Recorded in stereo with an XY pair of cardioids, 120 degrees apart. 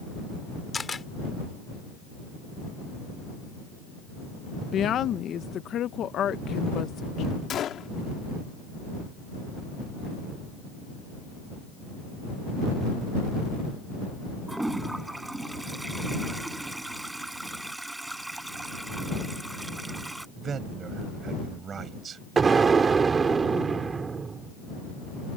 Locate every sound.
0.7 s a camera shutter: 25° left
4.7 s a woman speaking: 55° left
7.5 s a gunshot: 55° left
14.5 s a toilet flushing: 10° right
20.4 s a man speaking: 45° right
22.4 s an explosion: 35° right